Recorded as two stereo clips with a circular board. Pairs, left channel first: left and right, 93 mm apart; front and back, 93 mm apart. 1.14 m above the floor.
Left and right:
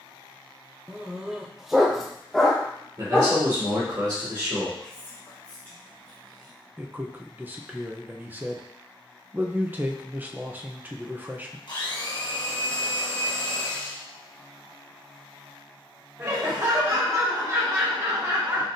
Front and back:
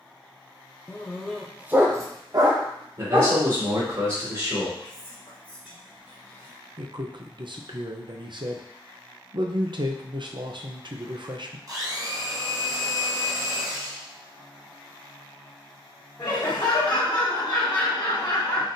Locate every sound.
0.9 s a dog barking: 30° right, 0.6 m; by 3.4 s 170° left, 1.3 m
3.0 s a man speaking: 145° right, 1.9 m
4.8 s whispering: 20° left, 0.7 m
6.8 s a man speaking: 160° right, 0.6 m
11.7 s a blender: 130° left, 1.1 m
16.2 s laughter: 30° right, 1.1 m